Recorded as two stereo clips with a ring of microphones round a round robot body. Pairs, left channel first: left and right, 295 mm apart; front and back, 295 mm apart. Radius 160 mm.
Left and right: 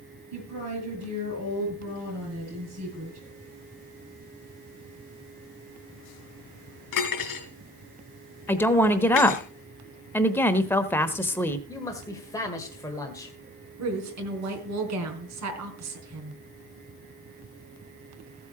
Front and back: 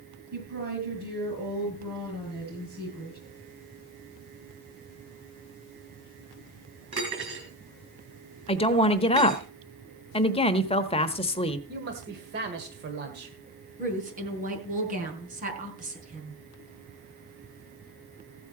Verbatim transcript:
You pried your dear old brawn on it in secret. I don't want to get up. And again, he fell fast asleep. You must be famished for lunch. Ruth, in a white wool gown, sat opposite him.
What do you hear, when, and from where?
0.3 s a woman speaking: 125° right, 7 m
6.9 s cutlery clinking: 105° left, 3.5 m
8.5 s a woman speaking: 20° left, 0.9 m
11.7 s a man speaking: 160° left, 1.7 m
13.8 s a woman speaking: 115° right, 4 m